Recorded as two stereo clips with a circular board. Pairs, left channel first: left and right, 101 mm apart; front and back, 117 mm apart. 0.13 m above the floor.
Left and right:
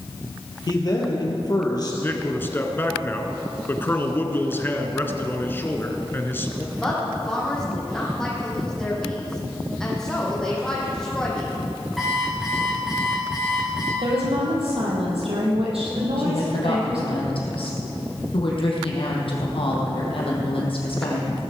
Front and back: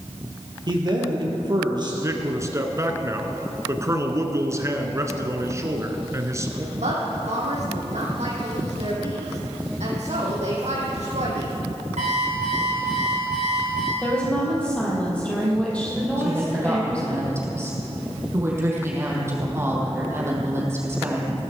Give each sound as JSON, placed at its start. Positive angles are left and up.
{"t": 0.7, "sound": "a man speaking", "azimuth_deg": 135, "distance_m": 4.0}
{"t": 2.0, "sound": "a man speaking", "azimuth_deg": 140, "distance_m": 1.5}
{"t": 6.8, "sound": "a woman speaking", "azimuth_deg": 175, "distance_m": 5.5}
{"t": 12.0, "sound": "an alarm clock", "azimuth_deg": 180, "distance_m": 5.0}
{"t": 14.0, "sound": "a woman speaking", "azimuth_deg": -80, "distance_m": 5.0}
{"t": 16.2, "sound": "a woman speaking", "azimuth_deg": 115, "distance_m": 4.0}